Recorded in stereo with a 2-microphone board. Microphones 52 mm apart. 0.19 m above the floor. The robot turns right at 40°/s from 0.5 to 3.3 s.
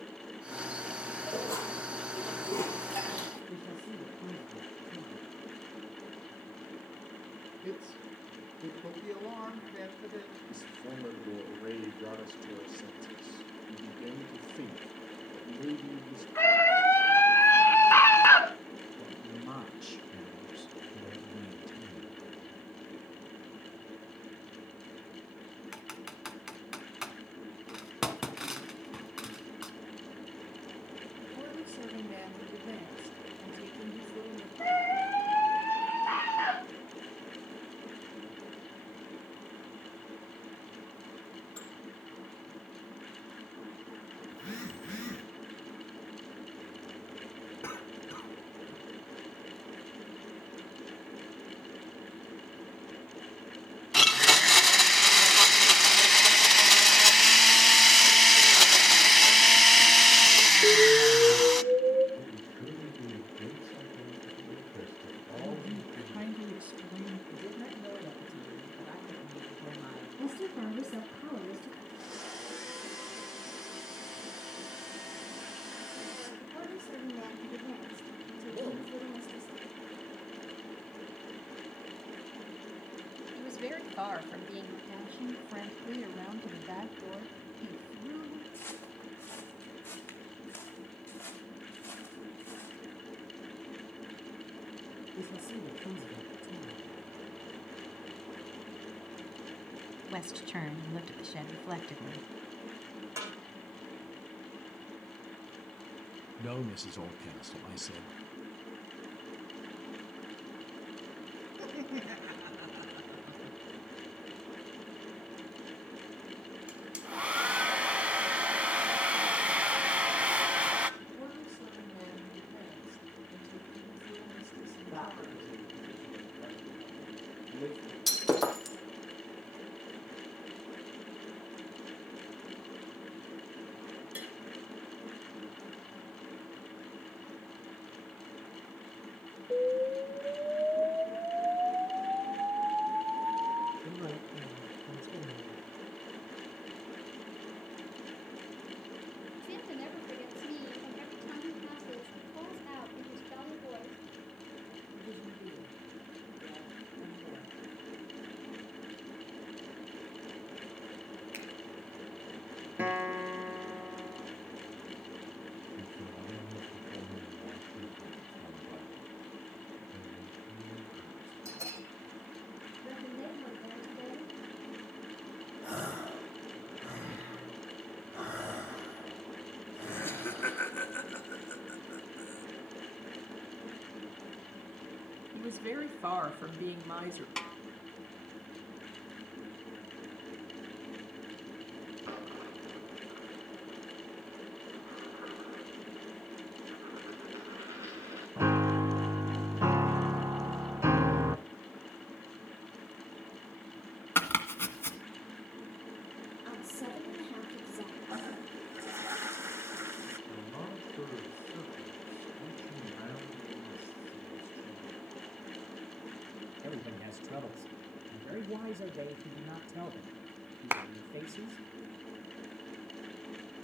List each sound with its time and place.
1.3 s dishes clattering: 70° left, 4 m; by 3.4 s 150° left, 4 m
3.5 s a man speaking: 20° left (ahead or behind), 4 m
7.6 s a man speaking: 15° right (ahead or behind), 2 m
9.0 s a woman speaking: 5° right (ahead or behind), 1.7 m
10.5 s a man speaking: 25° right (ahead or behind), 2.5 m
16.4 s a scream: 50° left (ahead or behind), 2.5 m
19.0 s a man speaking: 10° right (ahead or behind), 2.5 m
25.7 s typing on a keyboard: 5° right (ahead or behind), 1.6 m
31.2 s a woman speaking: 30° right (ahead or behind), 3.5 m
34.6 s a scream: 40° left (ahead or behind), 9 m
41.6 s dishes clattering: 25° left (ahead or behind), 5 m
44.3 s a phone buzzing: 15° left (ahead or behind), 6 m
47.6 s a cough: 45° left (ahead or behind), 2 m
53.9 s a blender: centre (ahead or behind), 0.8 m
60.6 s an explosion: 25° right (ahead or behind), 4 m
62.2 s a man speaking: 25° right (ahead or behind), 7.5 m
65.3 s a woman speaking: 20° right (ahead or behind), 1.8 m
67.3 s a woman speaking: 10° right (ahead or behind), 3.5 m
70.2 s a woman speaking: 10° right (ahead or behind), 2.5 m
71.9 s a blender: 10° right (ahead or behind), 5 m
76.4 s a woman speaking: 20° left (ahead or behind), 9.5 m
78.5 s a man speaking: 70° right (ahead or behind), 5 m
83.3 s a woman speaking: 15° right (ahead or behind), 1.1 m
84.9 s a woman speaking: 25° right (ahead or behind), 1.2 m
88.5 s footsteps: 40° left (ahead or behind), 3.5 m; by 92.8 s 35° left (ahead or behind), 7 m
95.2 s a man speaking: 55° left (ahead or behind), 4.5 m
100.1 s a woman speaking: 15° right (ahead or behind), 1.3 m
103.2 s a snare drum: 65° right (ahead or behind), 8.5 m
106.4 s a man speaking: centre (ahead or behind), 1.4 m
111.6 s laughter: 60° right (ahead or behind), 3 m
116.7 s a hair dryer: 20° right (ahead or behind), 1.0 m
121.0 s a woman speaking: 30° left (ahead or behind), 8 m
124.9 s a man speaking: centre (ahead or behind), 6.5 m
128.1 s breaking glass: 5° left (ahead or behind), 4.5 m
134.2 s tapping: 30° right (ahead or behind), 2.0 m
139.5 s an explosion: 40° right (ahead or behind), 2 m
143.8 s a man speaking: 55° right (ahead or behind), 3.5 m
149.4 s a woman speaking: 15° left (ahead or behind), 3.5 m
154.9 s a woman speaking: 35° right (ahead or behind), 4 m
161.3 s a finger snap: 35° right (ahead or behind), 4.5 m
162.8 s a guitar: 30° right (ahead or behind), 2.5 m
165.7 s a man speaking: 25° right (ahead or behind), 8 m
171.4 s a bell: 55° right (ahead or behind), 5.5 m
172.8 s a woman speaking: 10° right (ahead or behind), 4 m
175.6 s a gasp: 25° right (ahead or behind), 9 m
179.8 s laughter: 40° left (ahead or behind), 2 m
185.3 s a woman speaking: 40° right (ahead or behind), 1.8 m
187.4 s a snare drum: 10° left (ahead or behind), 0.7 m
192.1 s a dropped coin: 65° right (ahead or behind), 9.5 m
198.4 s a piano: 60° right (ahead or behind), 0.8 m
204.2 s chopping: 45° left (ahead or behind), 1.5 m
206.4 s a woman speaking: centre (ahead or behind), 5 m
208.1 s a toilet flushing: 50° right (ahead or behind), 1.2 m
210.3 s a man speaking: 45° left (ahead or behind), 8 m
216.6 s a man speaking: 70° right (ahead or behind), 3.5 m
220.7 s a clap: 35° right (ahead or behind), 1.0 m